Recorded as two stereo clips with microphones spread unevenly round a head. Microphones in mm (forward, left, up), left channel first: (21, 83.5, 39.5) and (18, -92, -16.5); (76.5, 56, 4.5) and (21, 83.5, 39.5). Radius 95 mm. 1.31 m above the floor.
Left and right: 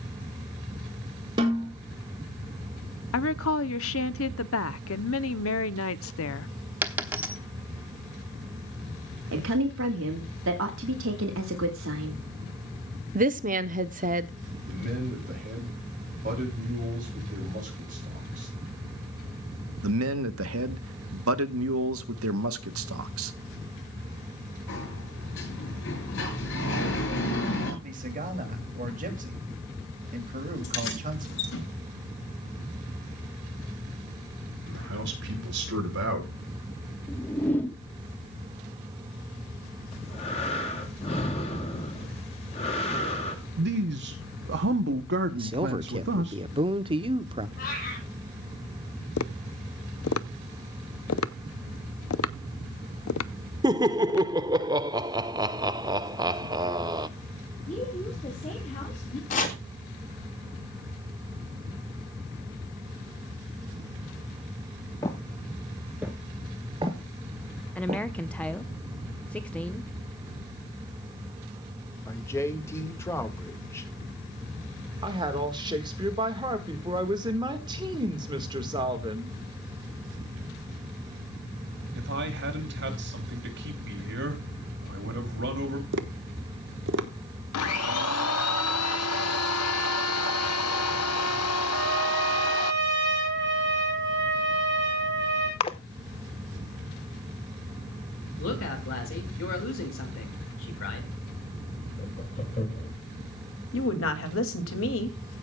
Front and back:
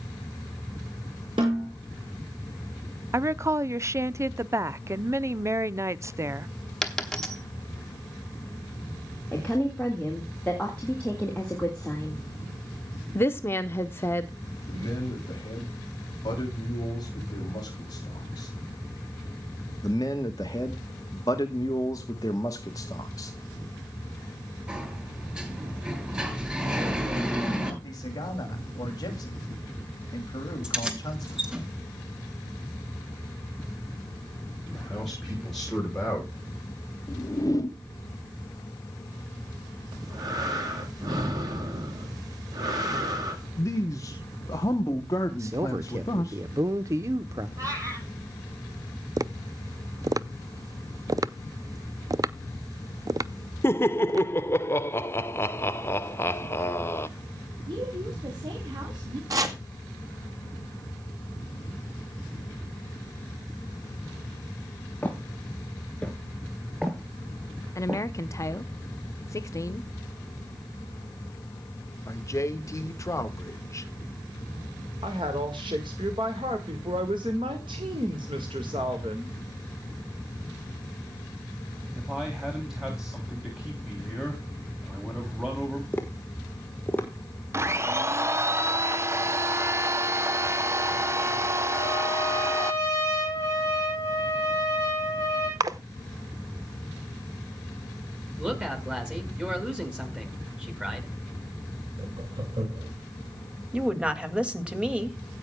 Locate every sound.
1.4 s a snare drum: 155° right, 4.5 m
3.1 s a woman speaking: 90° left, 0.6 m
6.8 s a dropped coin: 160° left, 0.9 m
9.3 s a woman speaking: 110° right, 1.6 m
13.2 s a woman speaking: 60° right, 0.8 m
14.7 s a man speaking: 45° right, 3 m
19.8 s a man speaking: 90° right, 1.0 m
24.7 s a sliding door: 85° left, 9 m
27.8 s a man speaking: 45° right, 2.5 m
30.6 s keys jangling: 85° left, 8.5 m
34.7 s a man speaking: 110° right, 5 m
37.1 s a whoosh: 10° left, 1.2 m
39.9 s breathing: 145° left, 2 m
43.6 s a man speaking: 70° right, 0.8 m
45.4 s a man speaking: 130° right, 0.7 m
47.6 s a cat meowing: 130° left, 9.5 m
49.2 s tapping: 110° left, 0.5 m
53.6 s laughter: 35° right, 0.8 m
57.7 s a woman speaking: 145° left, 3 m
59.3 s chopping: 140° left, 1.8 m
65.0 s footsteps: 70° left, 1.5 m; by 68.1 s 155° right, 2.5 m
67.8 s a woman speaking: 5° left, 0.7 m
72.1 s a man speaking: 15° left, 1.6 m
75.0 s a woman speaking: 160° right, 1.6 m
82.0 s a man speaking: 115° right, 3 m
85.9 s tapping: 95° right, 1.2 m
87.5 s a blender: 95° left, 1.0 m
91.7 s a trumpet: 70° right, 3 m
95.6 s a splash: 150° left, 0.6 m
98.4 s a woman speaking: 85° left, 5.5 m
102.0 s laughter: 145° left, 2.5 m
103.7 s a woman speaking: 75° left, 2.5 m